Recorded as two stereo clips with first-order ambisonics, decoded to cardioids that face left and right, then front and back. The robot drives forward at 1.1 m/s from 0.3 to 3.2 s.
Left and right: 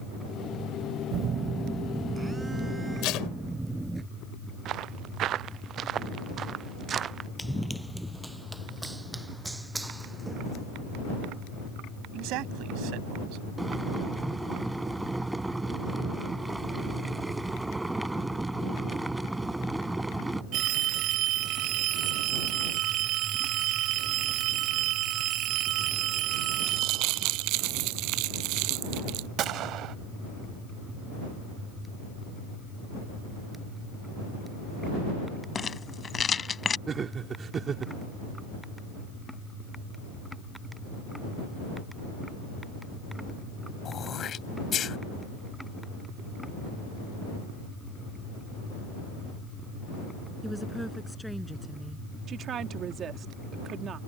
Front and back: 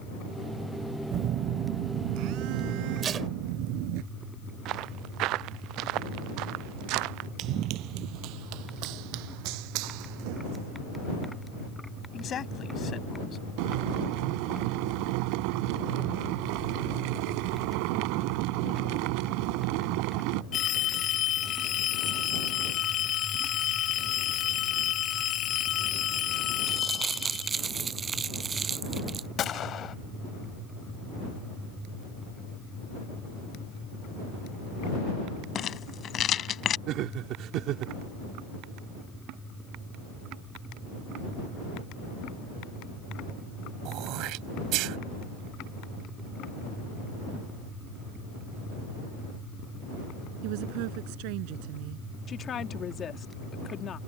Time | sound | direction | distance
1.1 | a phone buzzing | 130° right | ?
3.0 | tape being pulled | 120° left | ?
4.7 | footsteps | 140° right | ?
7.4 | running footsteps | 175° left | ?
12.1 | a man speaking | 60° right | ?
13.6 | boiling | 175° right | ?
20.5 | a phone ringing | 50° right | ?
26.7 | crumpling | 110° right | ?
29.4 | a gunshot | 50° right | ?
35.5 | a rattle | 30° left | ?
36.9 | laughter | 150° right | ?
43.9 | throat clearing | 150° left | ?
50.4 | a woman speaking | straight behind | ?
52.3 | a woman speaking | 50° right | ?